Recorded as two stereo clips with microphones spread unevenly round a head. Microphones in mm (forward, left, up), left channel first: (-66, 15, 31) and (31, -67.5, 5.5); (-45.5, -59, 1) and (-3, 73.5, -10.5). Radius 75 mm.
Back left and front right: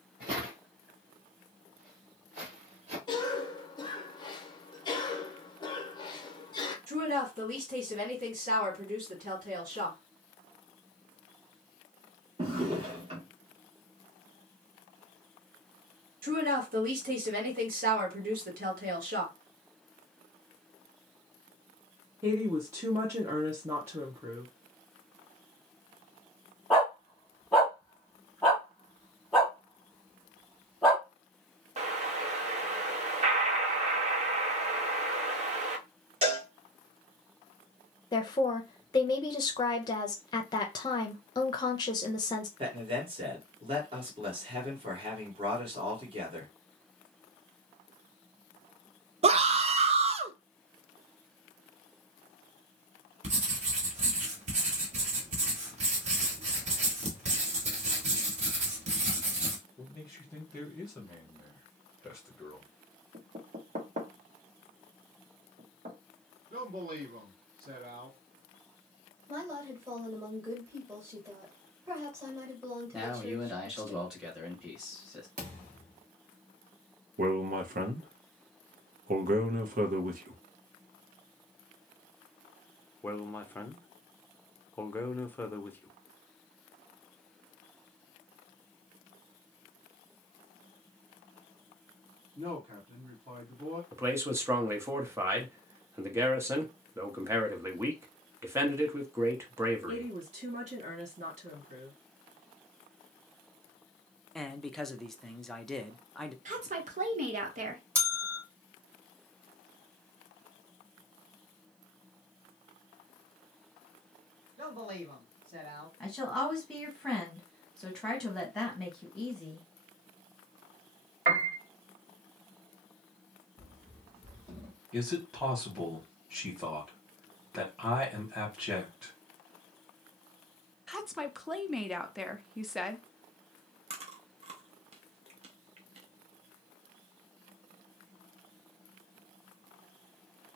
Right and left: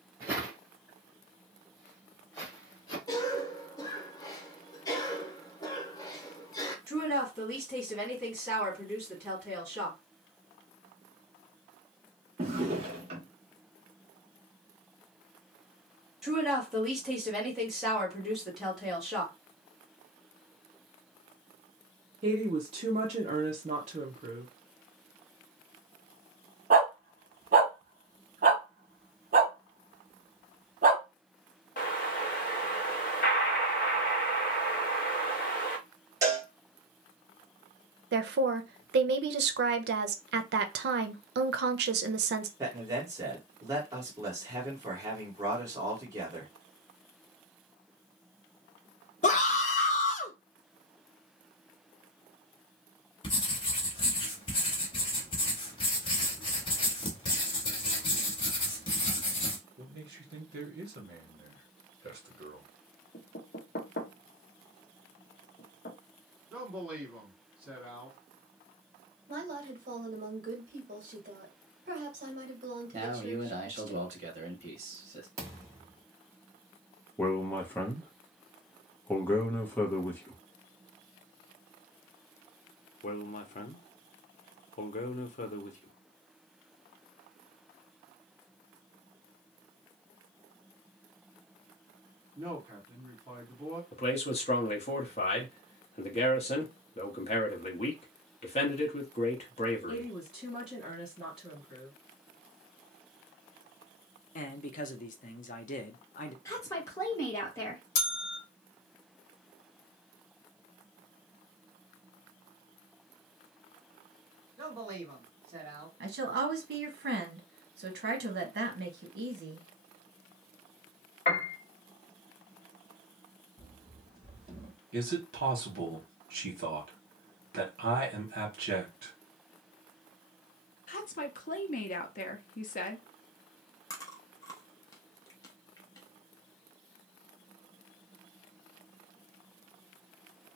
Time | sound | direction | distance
0.2 | footsteps | straight ahead | 2.0 m
3.1 | a cough | 165° right | 0.9 m
6.9 | a woman speaking | 15° right | 1.7 m
12.4 | a drawer | 20° left | 1.0 m
16.2 | a woman speaking | 15° right | 1.2 m
22.2 | a woman speaking | 25° left | 0.6 m
26.7 | a dog barking | 60° left | 1.1 m
31.8 | an explosion | 80° right | 0.7 m
36.2 | a cowbell | 5° left | 1.5 m
38.1 | a woman speaking | 75° left | 0.5 m
42.6 | a man speaking | 5° left | 1.6 m
49.2 | a scream | 65° right | 0.5 m
53.2 | writing | 70° right | 1.4 m
59.8 | a man speaking | 45° left | 1.4 m
63.1 | knocking | 75° right | 0.8 m
66.5 | a man speaking | 10° right | 1.9 m
69.3 | a woman speaking | 30° left | 1.5 m
72.9 | a man speaking | 40° left | 1.3 m
75.4 | a thud | straight ahead | 1.1 m
77.2 | a man speaking | 30° right | 0.7 m
83.0 | a man speaking | 140° right | 0.7 m
92.3 | a man speaking | 5° left | 1.7 m
93.9 | a man speaking | 85° right | 0.8 m
99.9 | a woman speaking | 10° right | 1.9 m
104.3 | a man speaking | 125° right | 0.6 m
106.5 | a woman speaking | 35° right | 1.0 m
108.0 | a bell | 110° right | 0.9 m
114.6 | a man speaking | straight ahead | 1.9 m
116.0 | a woman speaking | 50° left | 1.2 m
121.2 | a piano | 70° right | 1.2 m
123.6 | running footsteps | 5° right | 2 m
124.9 | a man speaking | 45° left | 1.3 m
130.9 | a woman speaking | 120° right | 0.6 m
133.9 | chewing | 65° right | 0.6 m